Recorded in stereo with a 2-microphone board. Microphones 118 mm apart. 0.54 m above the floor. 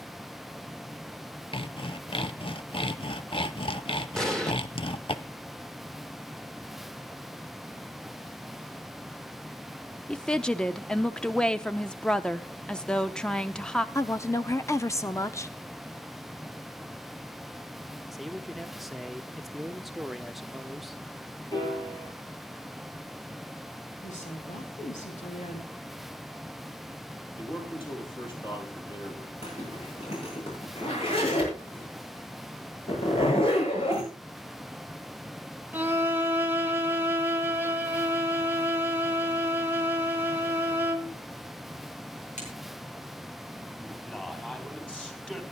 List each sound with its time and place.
1.5 s sawing: 45° left (ahead or behind), 0.7 m
4.2 s an explosion: 5° left (ahead or behind), 2 m
10.1 s a woman speaking: 5° left (ahead or behind), 0.7 m
13.9 s a woman speaking: 25° left (ahead or behind), 0.7 m
18.1 s a man speaking: centre (ahead or behind), 0.9 m
21.5 s a piano: 35° left (ahead or behind), 5 m
24.0 s a woman speaking: 80° left, 4.5 m
27.4 s a man speaking: 45° left (ahead or behind), 6.5 m
29.4 s a zipper: 50° left (ahead or behind), 9.5 m
35.7 s a violin: 15° right (ahead or behind), 1.2 m
42.4 s a crack: 80° left, 8 m
43.8 s a man speaking: 10° left (ahead or behind), 4 m